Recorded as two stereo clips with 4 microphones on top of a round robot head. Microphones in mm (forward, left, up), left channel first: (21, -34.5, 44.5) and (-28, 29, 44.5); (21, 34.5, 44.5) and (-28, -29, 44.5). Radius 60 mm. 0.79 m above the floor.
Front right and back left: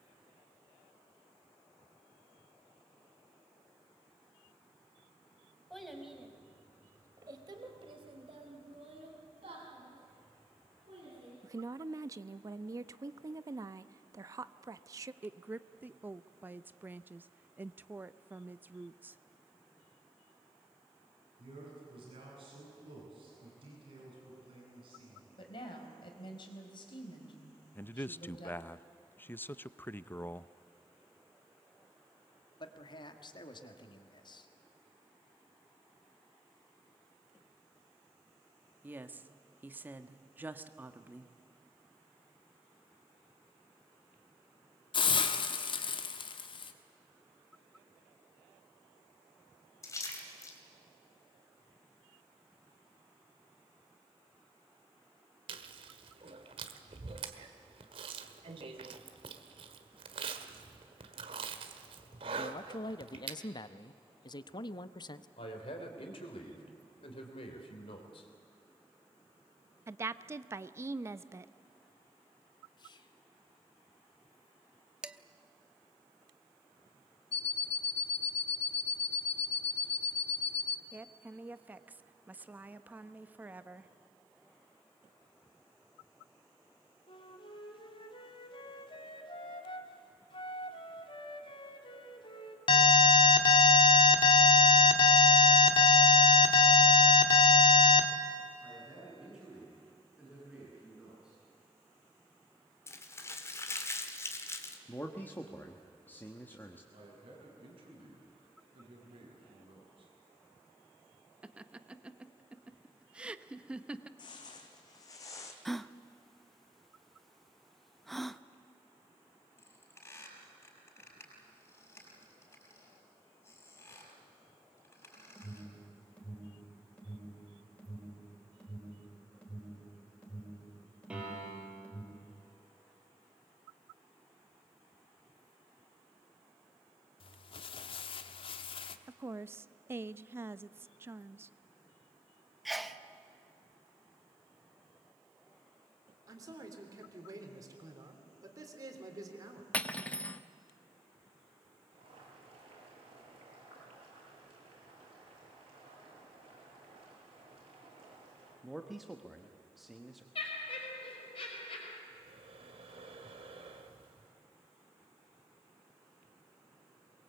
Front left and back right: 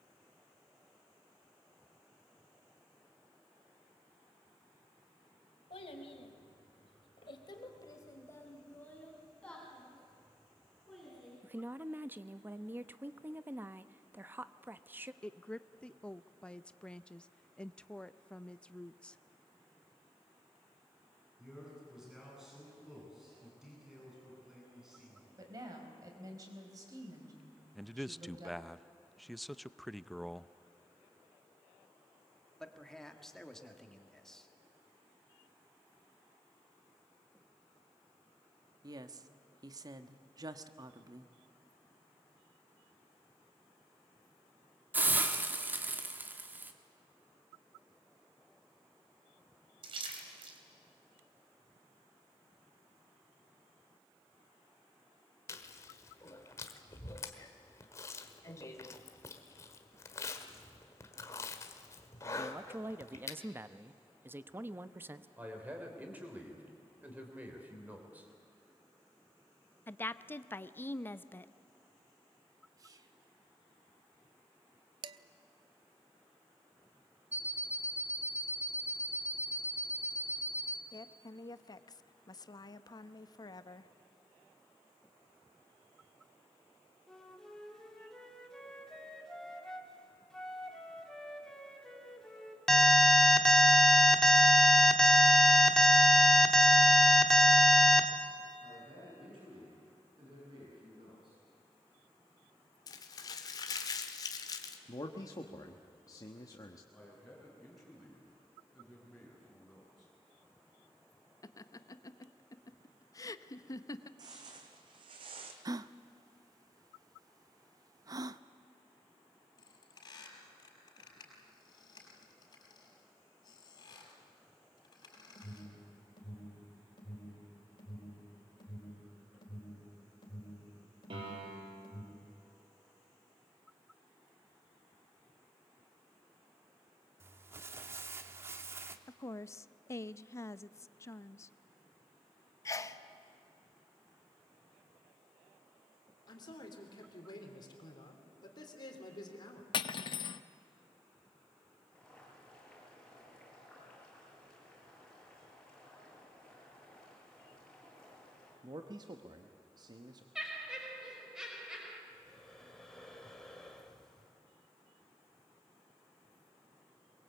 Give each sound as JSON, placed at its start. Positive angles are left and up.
{"t": 5.7, "sound": "a child speaking", "azimuth_deg": 35, "distance_m": 3.0}
{"t": 11.4, "sound": "a woman speaking", "azimuth_deg": 170, "distance_m": 0.8}
{"t": 15.2, "sound": "a woman speaking", "azimuth_deg": 110, "distance_m": 0.5}
{"t": 21.4, "sound": "a man speaking", "azimuth_deg": 150, "distance_m": 9.0}
{"t": 25.4, "sound": "a woman speaking", "azimuth_deg": -80, "distance_m": 4.5}
{"t": 27.8, "sound": "a man speaking", "azimuth_deg": -35, "distance_m": 0.5}
{"t": 32.6, "sound": "a man speaking", "azimuth_deg": -30, "distance_m": 1.8}
{"t": 38.8, "sound": "a woman speaking", "azimuth_deg": -165, "distance_m": 1.2}
{"t": 44.9, "sound": "a hiss", "azimuth_deg": -60, "distance_m": 1.5}
{"t": 49.8, "sound": "a splash", "azimuth_deg": -105, "distance_m": 3.5}
{"t": 55.5, "sound": "chewing", "azimuth_deg": 110, "distance_m": 1.5}
{"t": 62.4, "sound": "a man speaking", "azimuth_deg": -65, "distance_m": 0.8}
{"t": 65.4, "sound": "a man speaking", "azimuth_deg": -55, "distance_m": 3.5}
{"t": 69.9, "sound": "a woman speaking", "azimuth_deg": 100, "distance_m": 0.8}
{"t": 72.8, "sound": "whispering", "azimuth_deg": -80, "distance_m": 2.0}
{"t": 75.0, "sound": "dishes clattering", "azimuth_deg": -155, "distance_m": 0.7}
{"t": 77.3, "sound": "an alarm clock", "azimuth_deg": -55, "distance_m": 0.7}
{"t": 80.9, "sound": "a woman speaking", "azimuth_deg": 65, "distance_m": 0.9}
{"t": 87.1, "sound": "a flute", "azimuth_deg": -30, "distance_m": 2.5}
{"t": 92.7, "sound": "an alarm", "azimuth_deg": -35, "distance_m": 1.7}
{"t": 98.6, "sound": "a man speaking", "azimuth_deg": -150, "distance_m": 10.0}
{"t": 102.9, "sound": "crumpling", "azimuth_deg": 10, "distance_m": 1.9}
{"t": 104.9, "sound": "a man speaking", "azimuth_deg": 15, "distance_m": 1.3}
{"t": 106.9, "sound": "a man speaking", "azimuth_deg": 140, "distance_m": 8.0}
{"t": 111.4, "sound": "laughter", "azimuth_deg": 55, "distance_m": 1.0}
{"t": 114.2, "sound": "footsteps", "azimuth_deg": -85, "distance_m": 2.5}
{"t": 115.7, "sound": "a gasp", "azimuth_deg": -140, "distance_m": 0.7}
{"t": 119.6, "sound": "a squeak", "azimuth_deg": 10, "distance_m": 6.0}
{"t": 125.3, "sound": "an alarm", "azimuth_deg": 20, "distance_m": 4.5}
{"t": 131.1, "sound": "a piano", "azimuth_deg": -155, "distance_m": 5.5}
{"t": 137.2, "sound": "crumpling", "azimuth_deg": -65, "distance_m": 1.0}
{"t": 139.1, "sound": "a woman speaking", "azimuth_deg": 85, "distance_m": 0.6}
{"t": 142.7, "sound": "a sneeze", "azimuth_deg": 40, "distance_m": 1.3}
{"t": 146.3, "sound": "a man speaking", "azimuth_deg": 85, "distance_m": 3.0}
{"t": 149.7, "sound": "cutlery clinking", "azimuth_deg": 25, "distance_m": 0.7}
{"t": 151.9, "sound": "boiling", "azimuth_deg": 135, "distance_m": 10.0}
{"t": 158.6, "sound": "a man speaking", "azimuth_deg": -145, "distance_m": 1.2}
{"t": 160.3, "sound": "laughter", "azimuth_deg": -45, "distance_m": 5.0}
{"t": 162.1, "sound": "breathing", "azimuth_deg": 135, "distance_m": 2.5}